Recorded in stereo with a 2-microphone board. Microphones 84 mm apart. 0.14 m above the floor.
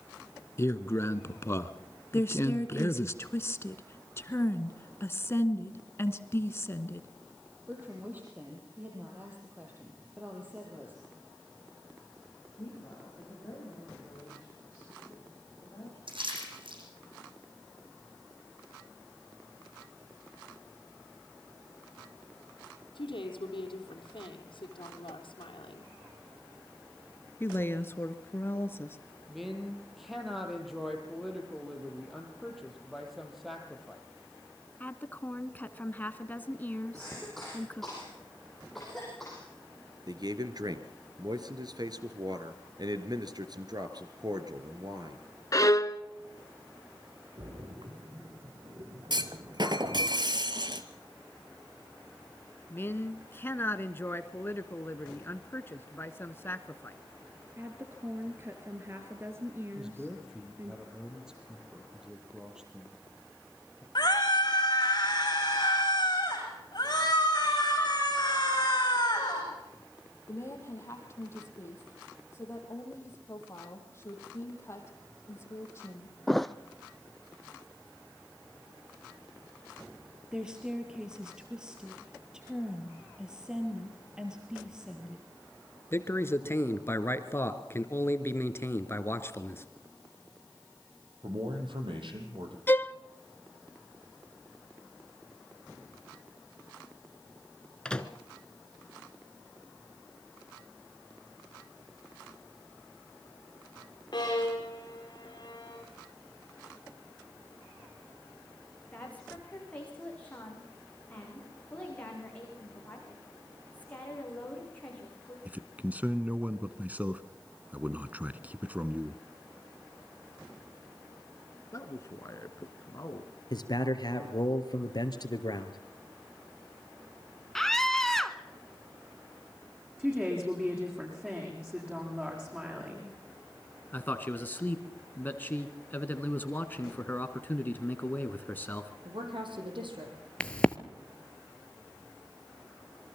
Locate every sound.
0.6 s a man speaking: 35° left (ahead or behind), 1.2 m
2.1 s a woman speaking: 30° left (ahead or behind), 1.5 m
7.7 s a woman speaking: 20° right (ahead or behind), 4.5 m
12.6 s a woman speaking: 25° left (ahead or behind), 9.5 m
16.1 s a splash: 75° right (ahead or behind), 8 m
22.9 s a woman speaking: 75° left (ahead or behind), 3.5 m
27.4 s a woman speaking: 25° left (ahead or behind), 1.8 m
29.3 s a man speaking: centre (ahead or behind), 4.5 m
34.8 s a woman speaking: 20° left (ahead or behind), 1.2 m
36.9 s a cough: 5° left (ahead or behind), 6.5 m
40.1 s a man speaking: 55° right (ahead or behind), 2 m
45.5 s a violin: 45° left (ahead or behind), 0.8 m
47.4 s a splash: 65° right (ahead or behind), 3 m
49.1 s a clunk: 60° right (ahead or behind), 1.4 m
52.7 s a man speaking: 25° left (ahead or behind), 1.2 m
57.6 s a woman speaking: 30° right (ahead or behind), 1.8 m
59.8 s a man speaking: 10° right (ahead or behind), 3.5 m
64.0 s a scream: 50° left (ahead or behind), 9.5 m
70.3 s a woman speaking: 30° left (ahead or behind), 5.5 m
76.3 s a thud: 5° left (ahead or behind), 0.7 m
80.3 s a woman speaking: 10° right (ahead or behind), 3 m
85.9 s a man speaking: 30° left (ahead or behind), 1.9 m
91.2 s a man speaking: 75° right (ahead or behind), 5 m
92.7 s a violin: 25° left (ahead or behind), 0.6 m
97.8 s a microwave: 10° left (ahead or behind), 1.4 m
104.1 s a violin: 55° left (ahead or behind), 7.5 m
108.9 s a woman speaking: 20° left (ahead or behind), 9.5 m
115.5 s a man speaking: 20° right (ahead or behind), 1.1 m
121.7 s a man speaking: 35° left (ahead or behind), 1.6 m
123.5 s a man speaking: 55° left (ahead or behind), 2 m
127.5 s a scream: 5° left (ahead or behind), 1.0 m
130.0 s a woman speaking: 20° right (ahead or behind), 6.5 m
133.9 s a man speaking: 20° left (ahead or behind), 1.6 m
139.1 s a woman speaking: 75° right (ahead or behind), 5 m
140.4 s a crack: 15° left (ahead or behind), 0.8 m